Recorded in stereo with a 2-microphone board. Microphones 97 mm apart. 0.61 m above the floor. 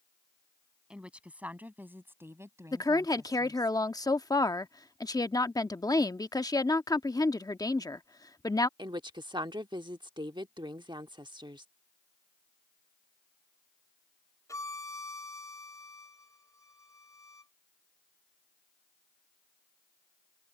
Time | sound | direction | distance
0.9 | a woman speaking | 10° right (ahead or behind) | ?
2.7 | a woman speaking | 40° left (ahead or behind) | ?
8.8 | a woman speaking | 50° right (ahead or behind) | ?
14.5 | a violin | 35° left (ahead or behind) | ?